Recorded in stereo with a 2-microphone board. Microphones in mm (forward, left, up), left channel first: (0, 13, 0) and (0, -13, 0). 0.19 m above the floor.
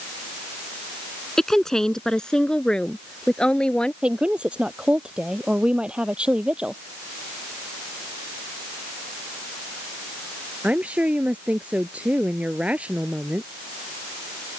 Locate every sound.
1.4 s a woman speaking: 20° left (ahead or behind); by 3.9 s 40° left (ahead or behind)
4.0 s a woman speaking: 45° right (ahead or behind)
10.6 s a woman speaking: 70° right (ahead or behind)